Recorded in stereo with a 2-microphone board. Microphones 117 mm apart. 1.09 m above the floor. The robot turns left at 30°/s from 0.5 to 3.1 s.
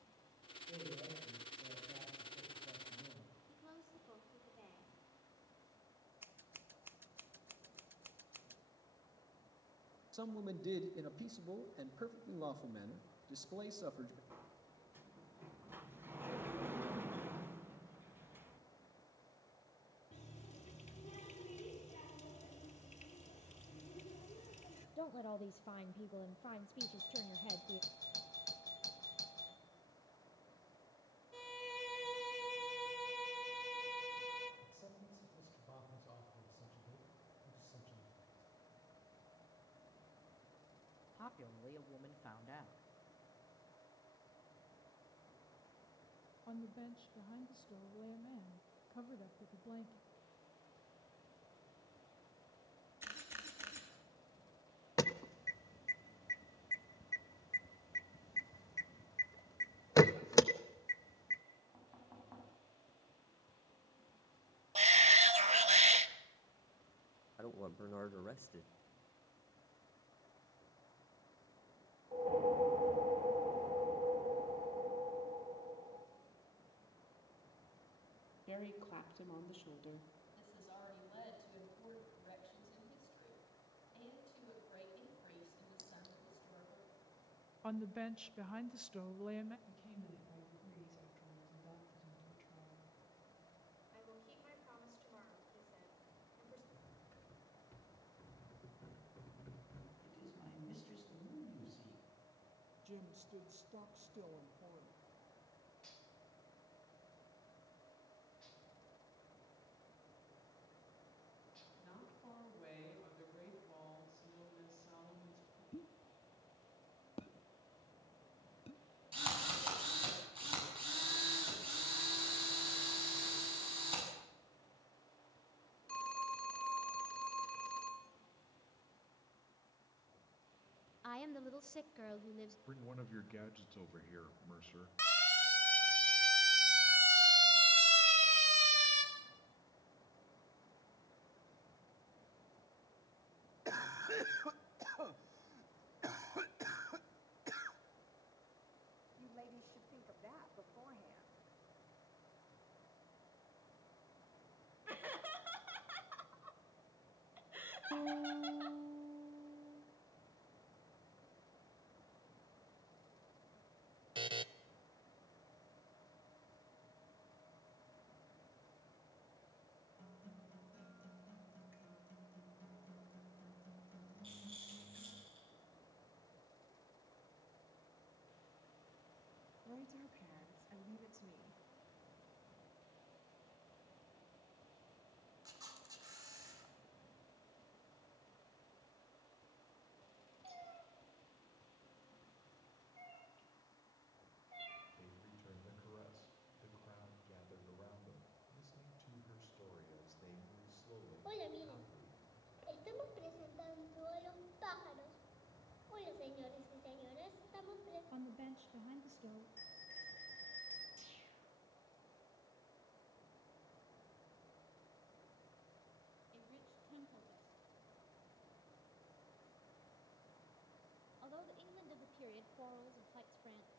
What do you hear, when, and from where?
0.7 s a man speaking: 80° right, 7 m; by 3.3 s 150° right, 7 m
3.5 s a woman speaking: 5° right (ahead or behind), 4 m
6.2 s scissors: 20° right (ahead or behind), 0.5 m
10.1 s a man speaking: 35° right (ahead or behind), 1.3 m
14.3 s a sliding door: 20° right (ahead or behind), 0.6 m
20.1 s a running tap: 85° left, 2 m
25.0 s a woman speaking: 55° left (ahead or behind), 0.5 m
26.8 s a doorbell: 30° left (ahead or behind), 1.4 m
31.3 s a violin: centre (ahead or behind), 2 m
34.6 s a man speaking: 15° left (ahead or behind), 4 m
41.1 s a man speaking: 20° left (ahead or behind), 1.2 m
46.5 s a woman speaking: 40° left (ahead or behind), 0.7 m
53.0 s a camera shutter: 20° right (ahead or behind), 2.5 m
55.0 s an alarm: 30° left (ahead or behind), 0.6 m
61.7 s knocking: 20° right (ahead or behind), 6 m
64.8 s a shout: 70° right (ahead or behind), 1.0 m
67.4 s a man speaking: 20° left (ahead or behind), 0.8 m
72.1 s a whoosh: 70° right (ahead or behind), 2 m
78.5 s a woman speaking: 55° left (ahead or behind), 2 m
80.3 s a woman speaking: 50° left (ahead or behind), 6.5 m
85.8 s a clink: 45° right (ahead or behind), 1.9 m
87.6 s a woman speaking: 5° right (ahead or behind), 0.9 m
89.7 s a woman speaking: centre (ahead or behind), 5 m
93.9 s a woman speaking: 15° right (ahead or behind), 5.5 m
96.7 s cutlery clinking: 20° left (ahead or behind), 2.5 m
100.0 s a man speaking: centre (ahead or behind), 8.5 m
102.8 s a woman speaking: 75° right (ahead or behind), 1.6 m
105.8 s dishes clattering: 5° left (ahead or behind), 5.5 m
111.8 s a woman speaking: 10° left (ahead or behind), 6 m
115.7 s a pop: 60° left (ahead or behind), 0.9 m
119.1 s a drill: 50° right (ahead or behind), 8 m
125.9 s a phone ringing: 10° left (ahead or behind), 0.8 m
131.0 s a woman speaking: 5° left (ahead or behind), 0.8 m
132.7 s a man speaking: 10° left (ahead or behind), 1.7 m
135.0 s a siren: 20° left (ahead or behind), 3.5 m; by 139.1 s 80° right, 2 m
143.7 s a cough: 25° right (ahead or behind), 0.6 m
149.2 s a woman speaking: 20° right (ahead or behind), 2 m
154.9 s laughter: 15° right (ahead or behind), 1.2 m
157.9 s a piano: 70° right (ahead or behind), 3 m
164.2 s a buzzer: 45° right (ahead or behind), 0.6 m
170.0 s a guitar: 15° right (ahead or behind), 3.5 m
174.2 s a rattle: 50° right (ahead or behind), 9 m
179.7 s a woman speaking: 20° right (ahead or behind), 2 m
185.4 s a camera shutter: 30° right (ahead or behind), 3 m
190.4 s a cat meowing: 60° right (ahead or behind), 3 m
195.0 s a man speaking: 25° left (ahead or behind), 5 m
201.2 s a child speaking: 10° right (ahead or behind), 3 m
208.1 s a woman speaking: 75° right (ahead or behind), 1.1 m
209.6 s a bell: 15° left (ahead or behind), 10 m
211.0 s a whoosh: 90° right, 3 m
216.3 s a woman speaking: 60° right (ahead or behind), 2.5 m
221.2 s a woman speaking: 50° right (ahead or behind), 1.4 m